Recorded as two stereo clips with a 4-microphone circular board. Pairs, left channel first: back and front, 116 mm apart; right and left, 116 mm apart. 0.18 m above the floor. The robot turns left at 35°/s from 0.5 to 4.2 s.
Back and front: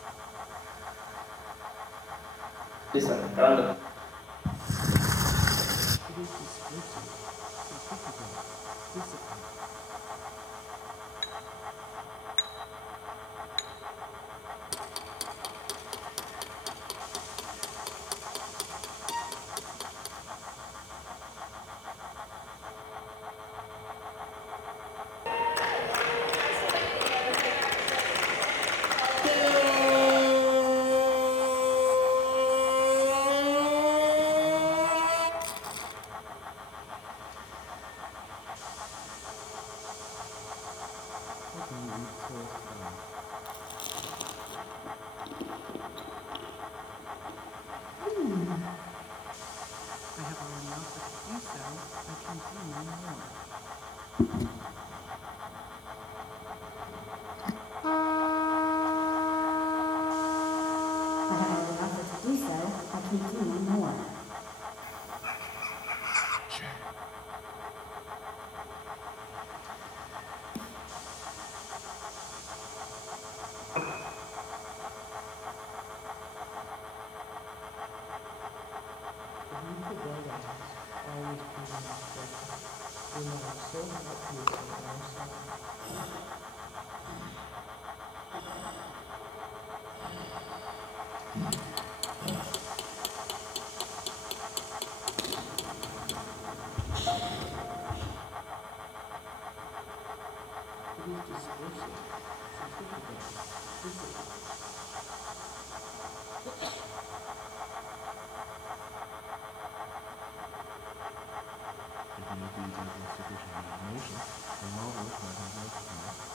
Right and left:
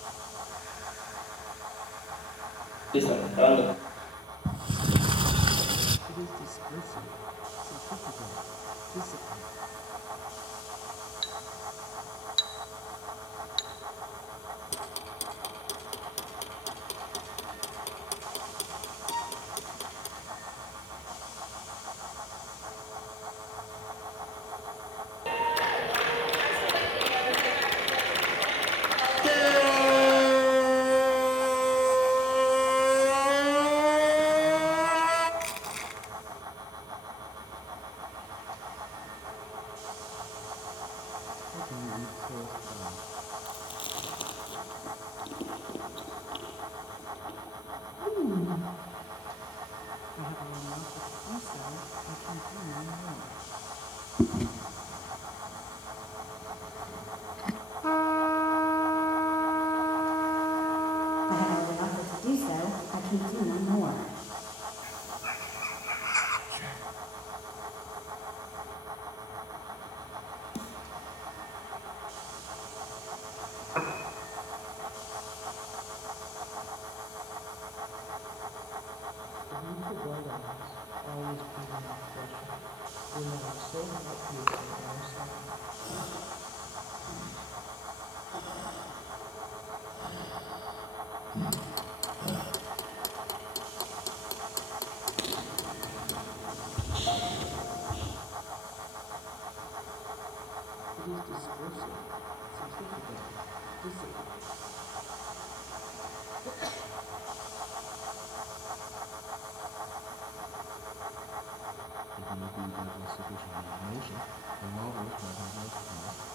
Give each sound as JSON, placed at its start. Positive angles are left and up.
{"t": 2.9, "sound": "running footsteps", "azimuth_deg": -55, "distance_m": 0.8}
{"t": 4.5, "sound": "a sliding door", "azimuth_deg": 60, "distance_m": 0.7}
{"t": 6.1, "sound": "a man speaking", "azimuth_deg": -35, "distance_m": 2.5}
{"t": 11.2, "sound": "a clink", "azimuth_deg": -115, "distance_m": 0.8}
{"t": 14.7, "sound": "ticking", "azimuth_deg": -85, "distance_m": 3.0}
{"t": 19.1, "sound": "a violin", "azimuth_deg": -85, "distance_m": 1.3}
{"t": 25.2, "sound": "a clap", "azimuth_deg": 70, "distance_m": 6.5}
{"t": 29.2, "sound": "a shout", "azimuth_deg": -5, "distance_m": 1.9}
{"t": 35.4, "sound": "crushing", "azimuth_deg": -175, "distance_m": 2.0}
{"t": 41.5, "sound": "a man speaking", "azimuth_deg": 135, "distance_m": 2.5}
{"t": 43.5, "sound": "chewing", "azimuth_deg": -135, "distance_m": 3.5}
{"t": 50.1, "sound": "a woman speaking", "azimuth_deg": -75, "distance_m": 2.5}
{"t": 54.2, "sound": "chewing", "azimuth_deg": -170, "distance_m": 0.9}
{"t": 57.8, "sound": "a trumpet", "azimuth_deg": -145, "distance_m": 1.3}
{"t": 61.3, "sound": "a woman speaking", "azimuth_deg": -135, "distance_m": 7.5}
{"t": 64.8, "sound": "a bird", "azimuth_deg": -135, "distance_m": 1.1}
{"t": 66.5, "sound": "whispering", "azimuth_deg": 105, "distance_m": 1.5}
{"t": 70.5, "sound": "a snare drum", "azimuth_deg": -100, "distance_m": 1.5}
{"t": 73.8, "sound": "a piano", "azimuth_deg": 30, "distance_m": 4.5}
{"t": 79.5, "sound": "a woman speaking", "azimuth_deg": 120, "distance_m": 6.0}
{"t": 84.5, "sound": "a splash", "azimuth_deg": 160, "distance_m": 1.2}
{"t": 85.8, "sound": "a gasp", "azimuth_deg": -40, "distance_m": 3.0}
{"t": 91.5, "sound": "ticking", "azimuth_deg": -150, "distance_m": 1.9}
{"t": 95.2, "sound": "writing", "azimuth_deg": 65, "distance_m": 8.0}
{"t": 97.1, "sound": "a piano", "azimuth_deg": -85, "distance_m": 7.0}
{"t": 101.0, "sound": "a man speaking", "azimuth_deg": 140, "distance_m": 6.5}
{"t": 106.5, "sound": "a sneeze", "azimuth_deg": -145, "distance_m": 3.0}
{"t": 112.2, "sound": "a man speaking", "azimuth_deg": 110, "distance_m": 2.5}